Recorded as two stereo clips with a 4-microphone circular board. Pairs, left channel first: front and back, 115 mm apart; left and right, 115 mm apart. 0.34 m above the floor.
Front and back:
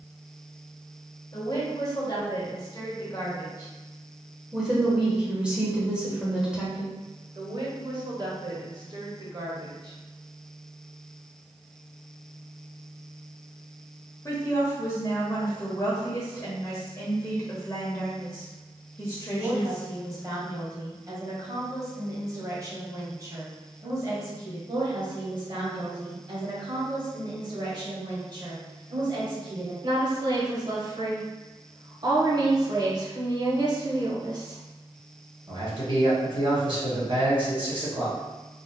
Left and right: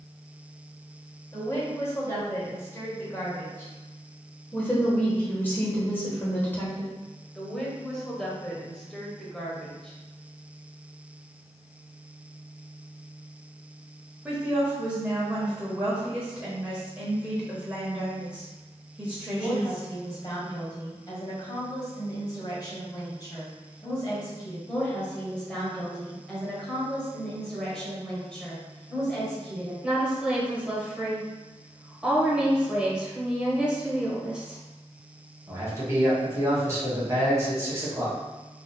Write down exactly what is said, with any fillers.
The wind whistled up it and stirred the garbage. Within the week he received a visit from the detective. The wind whistled up it and stirred the garbage. Frithiof was now one of the wealthiest and most envied of landowners. His treasures... Lord Hussey was found guilty as an accomplice in the insurrection of Lincolnshire and was executed. Lord Hussey was found guilty as an accomplice in the insurrection of Lincolnshire and was executed. In Not a slave was left free. All remained slaves, from the youngest to the oldest. I'll have to be up at the office for the bags at six o'clock.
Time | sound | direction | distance
1.3 | a woman speaking | 35° left | 1.9 m
4.5 | a woman speaking | 115° left | 1.1 m
7.3 | a woman speaking | 175° left | 1.1 m
14.2 | a woman speaking | 20° right | 1.1 m
19.4 | a woman speaking | 130° left | 1.7 m
24.7 | a woman speaking | 170° left | 1.3 m
29.8 | a woman speaking | 165° right | 1.2 m
35.5 | a man speaking | 150° right | 1.9 m